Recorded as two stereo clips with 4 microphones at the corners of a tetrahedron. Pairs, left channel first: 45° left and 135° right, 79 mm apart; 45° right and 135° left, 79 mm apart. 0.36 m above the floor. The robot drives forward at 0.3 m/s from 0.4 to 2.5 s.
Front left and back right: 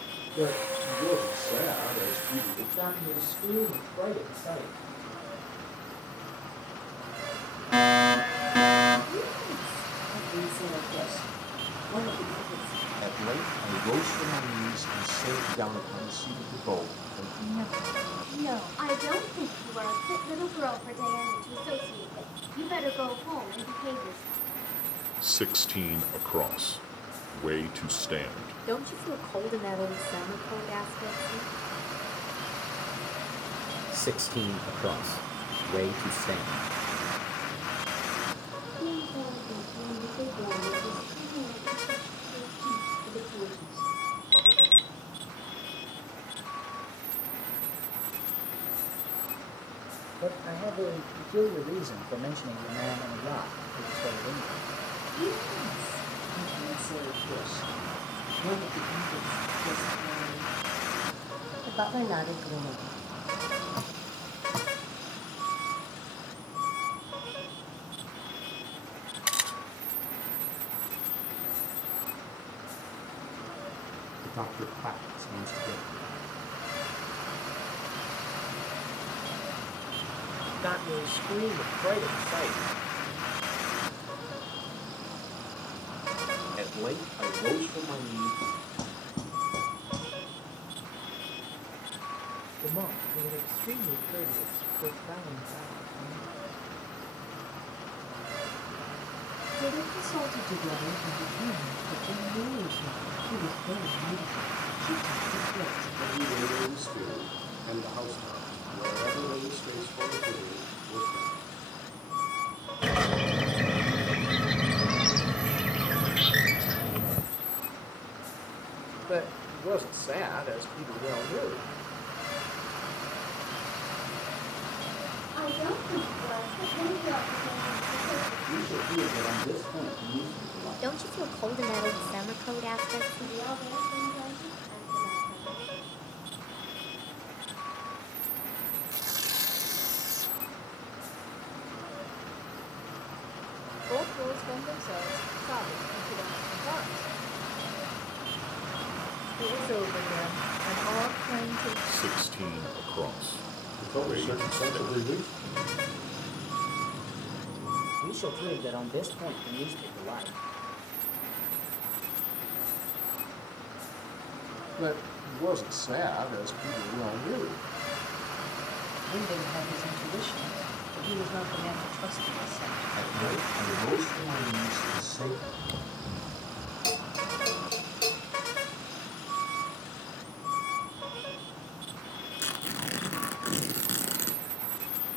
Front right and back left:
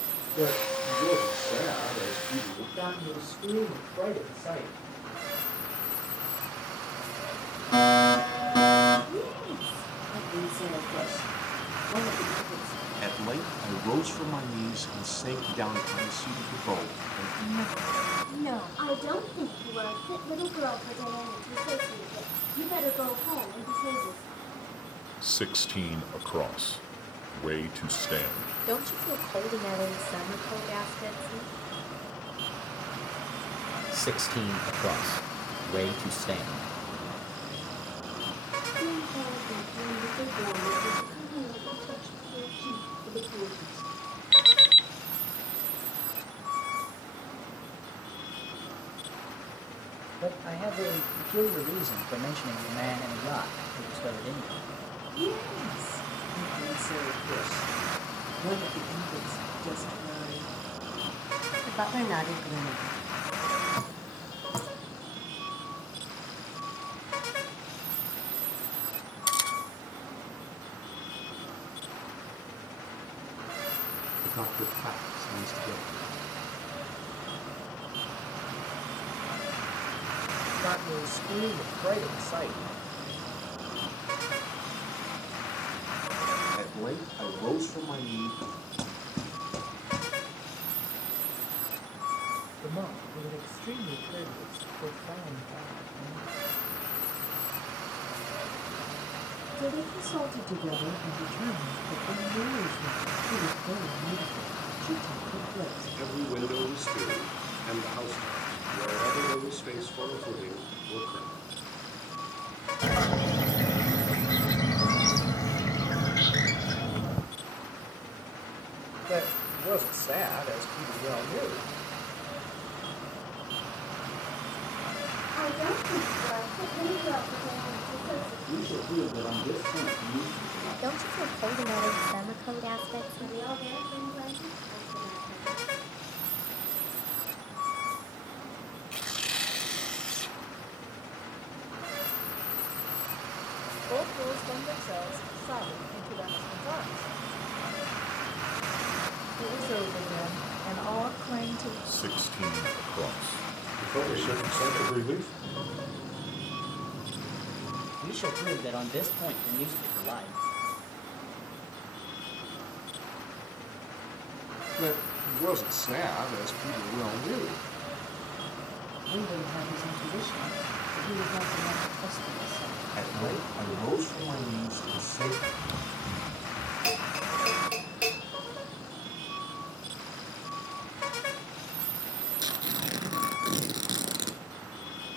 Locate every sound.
0.3 s a man speaking: 5° right, 7.5 m
2.8 s a man speaking: 40° left, 7 m
7.7 s a fire alarm: 55° right, 5 m
9.1 s a woman speaking: 55° left, 7.5 m
13.0 s a man speaking: 130° right, 1.9 m
17.4 s a woman speaking: 95° right, 3 m
18.8 s a woman speaking: 35° right, 3.5 m
25.2 s a man speaking: 85° right, 0.8 m
28.7 s a woman speaking: 30° left, 1.3 m
33.9 s a man speaking: 125° right, 1.0 m
38.7 s a woman speaking: 50° left, 8.5 m
44.3 s an alarm clock: 145° right, 0.8 m
50.2 s a man speaking: 135° right, 1.3 m
55.1 s a woman speaking: 50° left, 5.5 m
61.7 s a woman speaking: 140° right, 2 m
63.8 s dripping: 95° right, 3 m
69.3 s a camera shutter: 60° right, 1.1 m
74.2 s a man speaking: 170° left, 2.5 m
80.6 s a man speaking: 160° left, 1.1 m
86.6 s a man speaking: 70° right, 2.5 m
88.4 s knocking: 55° left, 3.5 m
92.6 s a woman speaking: 170° left, 1.1 m
99.6 s a woman speaking: 80° left, 3 m
106.0 s a man speaking: 140° right, 3 m
112.8 s a bird: 55° right, 1.5 m
119.1 s a man speaking: 170° left, 1.6 m
125.3 s a woman speaking: 15° left, 8 m
128.5 s a man speaking: straight ahead, 4 m
130.8 s a woman speaking: 125° left, 1.0 m
133.2 s a woman speaking: 75° left, 5.5 m
138.9 s tearing paper: 120° right, 0.7 m
143.9 s a woman speaking: 160° left, 1.0 m
149.4 s a woman speaking: 10° right, 2 m
151.8 s a man speaking: 85° right, 1.1 m
153.8 s a man speaking: 55° left, 7.5 m
155.4 s a microwave: 105° right, 4 m
158.0 s a man speaking: 125° right, 1.8 m
164.8 s a man speaking: 145° right, 1.9 m
169.1 s a man speaking: 145° left, 2.5 m
173.0 s a man speaking: 105° right, 5.5 m
175.4 s chewing: 175° left, 0.9 m
176.8 s a bell: 60° left, 5 m
182.4 s tearing paper: 105° left, 1.2 m